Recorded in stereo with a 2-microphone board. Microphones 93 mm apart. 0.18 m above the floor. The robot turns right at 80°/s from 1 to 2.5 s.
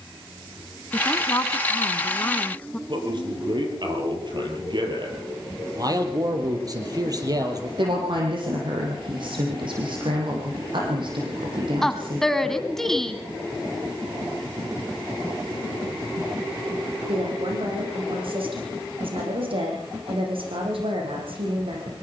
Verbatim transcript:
Without Walter's hand, the lion clung. What was the great owl trying to get at? Wild war whoops and fierce yells. They won't find this in a herd. We swooped as we scrambled with utmost difficulty down. A third indeed. He had one brother and one sister. His mother was dead, and of his father's whereabouts he knew nothing.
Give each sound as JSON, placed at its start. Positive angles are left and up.
{"t": 0.9, "sound": "a woman speaking", "azimuth_deg": 35, "distance_m": 1.3}
{"t": 2.9, "sound": "a man speaking", "side_deg": -55, "distance_m": 5.5}
{"t": 5.8, "sound": "a man speaking", "side_deg": -40, "distance_m": 4.0}
{"t": 7.8, "sound": "a woman speaking", "side_deg": -60, "distance_m": 6.0}
{"t": 11.8, "sound": "a woman speaking", "side_deg": 5, "distance_m": 1.6}
{"t": 17.1, "sound": "a woman speaking", "side_deg": -70, "distance_m": 9.5}